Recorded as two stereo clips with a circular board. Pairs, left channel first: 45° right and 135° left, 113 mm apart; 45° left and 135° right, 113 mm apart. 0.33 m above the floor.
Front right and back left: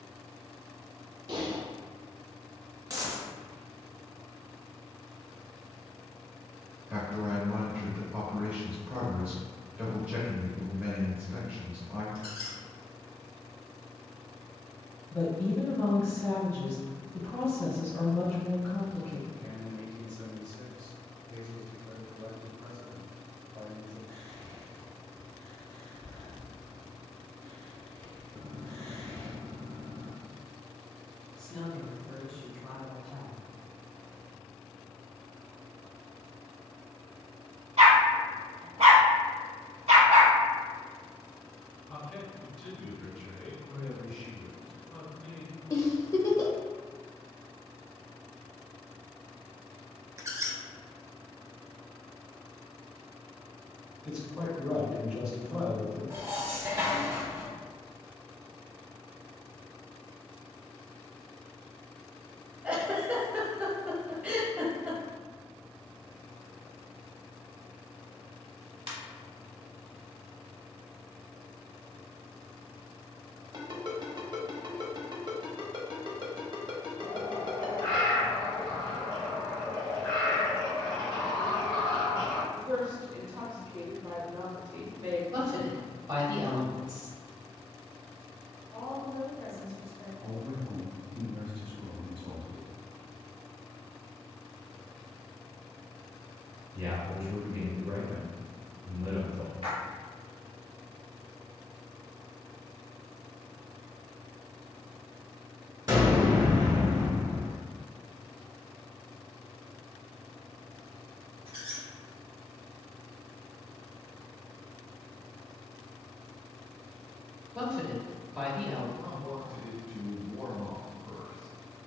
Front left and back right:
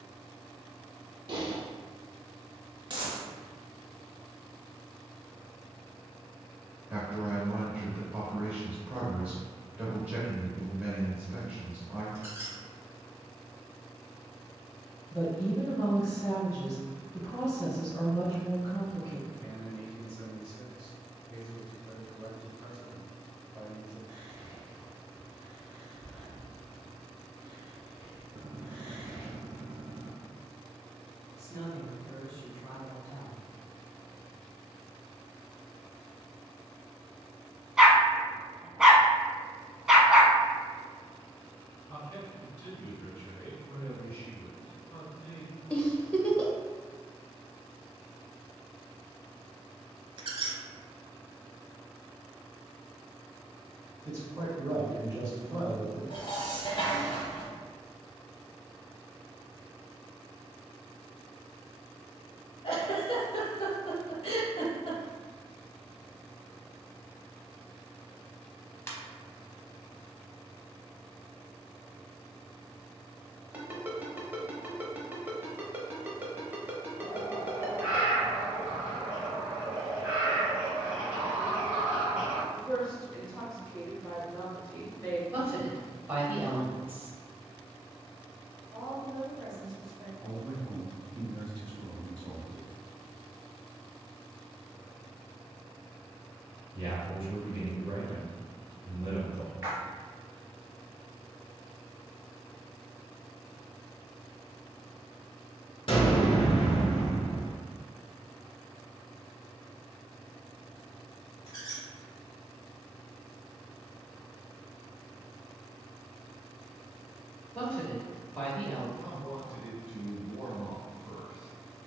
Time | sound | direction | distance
1.3 | typing on a keyboard | straight behind | 0.6 m
2.9 | a dropped coin | 175° right | 0.9 m
6.9 | a man speaking | straight behind | 0.8 m
12.2 | a squeak | 160° left | 0.9 m
15.1 | a woman speaking | 15° left | 1.1 m
19.3 | a man speaking | 150° left | 1.8 m
24.1 | whispering | 80° right | 1.6 m
28.4 | a gunshot | straight behind | 0.8 m
31.4 | a man speaking | 30° left | 1.2 m
37.8 | a dog barking | 145° left | 0.6 m
41.9 | a man speaking | 40° left | 1.6 m
45.7 | a giggle | 25° right | 0.6 m
50.2 | a squeak | 165° right | 0.5 m
54.0 | a man speaking | 155° right | 1.6 m
56.1 | dishes clattering | 80° left | 1.1 m
62.6 | a giggle | 65° left | 0.8 m
68.9 | a ringtone | 110° left | 0.7 m
73.5 | a ringtone | 160° left | 0.7 m
77.0 | a bird | 60° right | 1.8 m
82.5 | a woman speaking | 120° left | 1.6 m
85.3 | a woman speaking | 160° left | 1.1 m
88.7 | a woman speaking | 45° right | 1.5 m
90.2 | a man speaking | 120° left | 1.3 m
96.7 | a man speaking | 160° left | 1.2 m
99.6 | a splash | 160° left | 1.5 m
105.9 | an explosion | 80° left | 0.8 m
111.5 | a squeak | 105° left | 1.7 m
117.5 | a woman speaking | 80° left | 0.9 m
118.9 | a man speaking | 175° left | 1.0 m